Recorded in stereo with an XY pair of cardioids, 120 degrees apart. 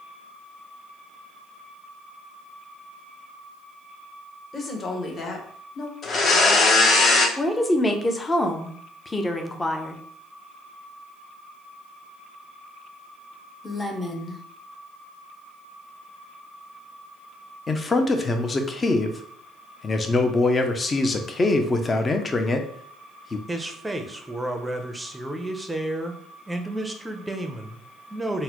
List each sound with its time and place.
4.5 s a woman speaking: 25° left, 1.0 m; by 5.9 s 65° left, 1.3 m
6.0 s a blender: 45° left, 0.8 m
7.4 s a woman speaking: 15° left, 0.6 m
13.6 s a woman speaking: 15° left, 0.7 m
17.7 s a man speaking: 30° left, 0.5 m
23.5 s a man speaking: 10° right, 0.5 m